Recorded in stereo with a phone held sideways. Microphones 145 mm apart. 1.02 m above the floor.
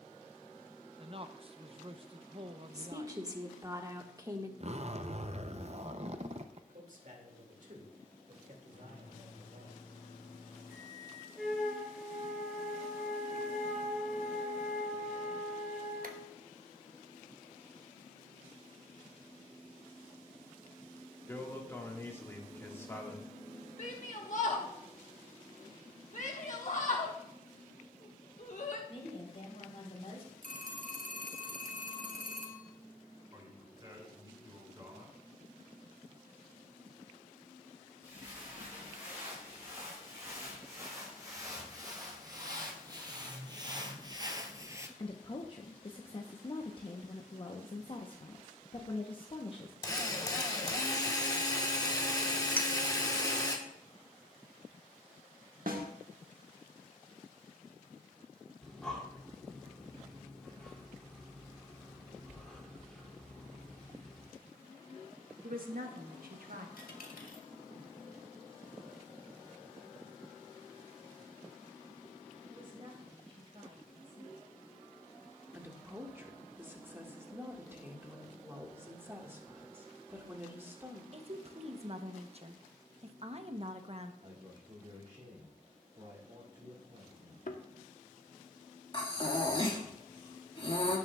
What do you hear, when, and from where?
1.0 s a man speaking: 40° right (ahead or behind), 0.6 m
2.7 s a woman speaking: 25° right (ahead or behind), 1.3 m
4.6 s a zipper: 45° right (ahead or behind), 0.5 m
6.7 s a man speaking: 60° right (ahead or behind), 2 m
8.7 s a microwave: 70° left (ahead or behind), 2 m
11.3 s a flute: centre (ahead or behind), 4.5 m
16.0 s a clap: 70° right (ahead or behind), 1.1 m
21.3 s a man speaking: 15° left (ahead or behind), 1.6 m
23.8 s a shout: 55° left (ahead or behind), 1.2 m
28.9 s a woman speaking: 45° left (ahead or behind), 3.5 m
30.4 s a phone ringing: 70° right (ahead or behind), 1.0 m
33.3 s a man speaking: 25° right (ahead or behind), 5 m
38.0 s footsteps: 20° right (ahead or behind), 5 m
45.0 s a woman speaking: 40° left (ahead or behind), 0.8 m
49.8 s a drill: 25° left (ahead or behind), 1.2 m
52.6 s a clink: 15° left (ahead or behind), 0.5 m
55.7 s a snare drum: 80° right, 1.2 m
58.6 s breathing: 5° left (ahead or behind), 2.5 m
65.4 s a woman speaking: 80° right, 1.4 m
66.8 s a dropped coin: 75° left (ahead or behind), 1.5 m
72.5 s a woman speaking: 40° right (ahead or behind), 4.5 m
75.5 s a woman speaking: 15° right (ahead or behind), 1.4 m
81.1 s a woman speaking: 45° right (ahead or behind), 0.8 m
84.2 s a man speaking: 40° right (ahead or behind), 2.5 m
87.5 s a thud: 60° left (ahead or behind), 1.0 m
88.9 s breathing: 35° left (ahead or behind), 1.7 m